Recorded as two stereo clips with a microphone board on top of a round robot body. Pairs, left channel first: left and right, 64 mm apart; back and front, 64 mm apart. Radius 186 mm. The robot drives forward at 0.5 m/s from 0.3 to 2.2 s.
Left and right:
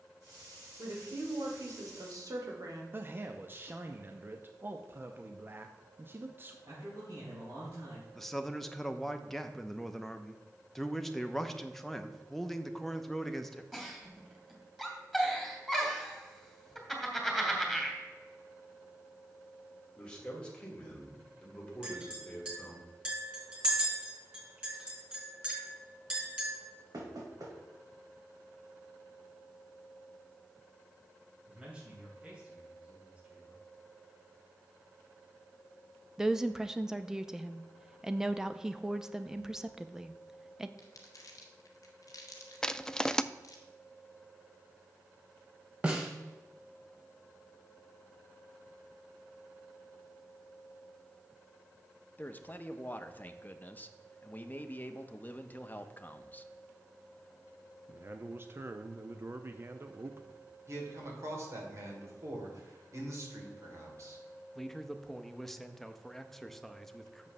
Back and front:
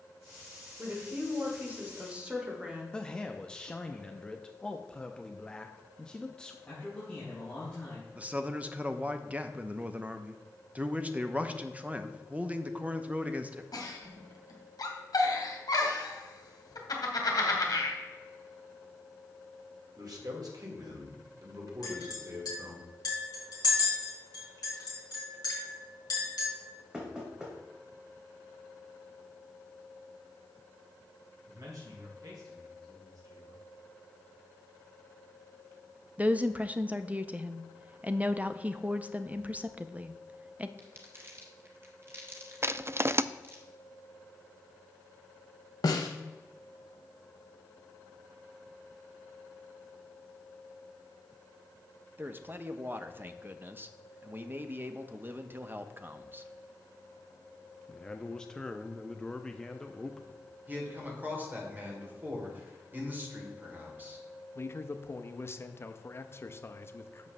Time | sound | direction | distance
0.8 | a woman speaking | 55° right | 2.5 m
2.9 | a man speaking | 110° right | 0.9 m
6.7 | a man speaking | 110° right | 3.5 m
8.2 | a man speaking | 10° left | 1.0 m
13.7 | a giggle | straight behind | 2.0 m
20.0 | a man speaking | 15° left | 2.5 m
21.8 | a clink | 160° right | 4 m
26.9 | knocking | 75° right | 3 m
31.5 | a man speaking | 20° right | 3 m
36.2 | a woman speaking | 20° right | 0.8 m
40.8 | crumpling | 55° left | 0.8 m
42.6 | crushing | 15° left | 0.5 m
45.8 | a snare drum | 165° right | 0.5 m
52.2 | a man speaking | 40° left | 0.9 m
57.9 | a man speaking | 105° right | 0.8 m
60.7 | a man speaking | 60° right | 3 m
64.5 | a man speaking | 175° left | 0.9 m